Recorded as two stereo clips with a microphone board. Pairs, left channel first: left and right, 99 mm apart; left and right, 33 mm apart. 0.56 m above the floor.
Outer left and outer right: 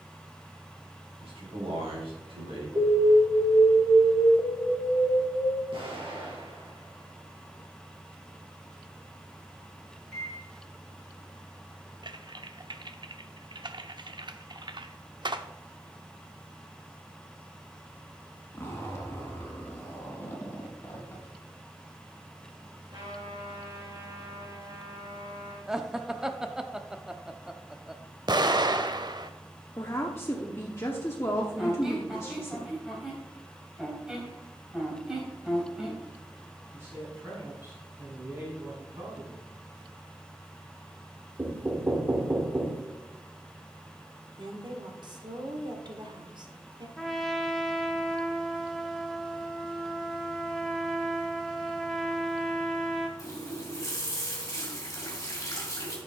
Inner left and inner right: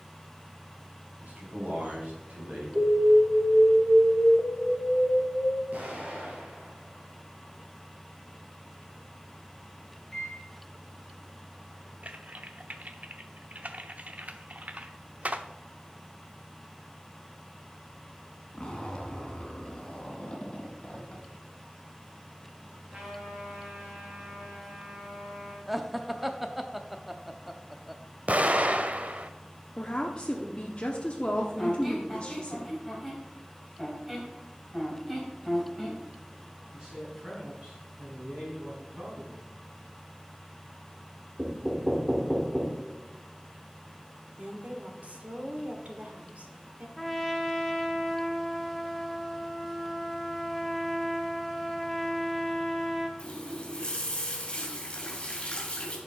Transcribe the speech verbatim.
Keep the wires to bait. Perhaps it would be just as well for you to You said perhaps, and the age wasn't talking. Then they walked slowly up to the house.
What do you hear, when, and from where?
1.2 s a man speaking: 70° right (ahead or behind), 3.5 m
2.8 s an alarm: 70° right (ahead or behind), 4.5 m
4.4 s an alarm: 35° left (ahead or behind), 1.1 m
5.7 s an explosion: 65° right (ahead or behind), 3.5 m
10.1 s a microwave: 5° right (ahead or behind), 4 m
12.0 s typing on a keyboard: 55° right (ahead or behind), 0.6 m
18.5 s a zipper: 25° left (ahead or behind), 1.8 m
22.9 s a trumpet: 55° right (ahead or behind), 3 m
25.7 s laughter: 5° right (ahead or behind), 0.6 m
28.3 s an explosion: 50° right (ahead or behind), 0.7 m
29.8 s a woman speaking: 25° left (ahead or behind), 0.9 m
31.6 s a squeak: 5° right (ahead or behind), 2.5 m
36.7 s a man speaking: 25° right (ahead or behind), 4 m
41.4 s knocking: 25° right (ahead or behind), 1.0 m
44.4 s a woman speaking: 55° right (ahead or behind), 1.6 m
47.0 s a trumpet: centre (ahead or behind), 1.3 m
53.2 s a running tap: 35° left (ahead or behind), 2 m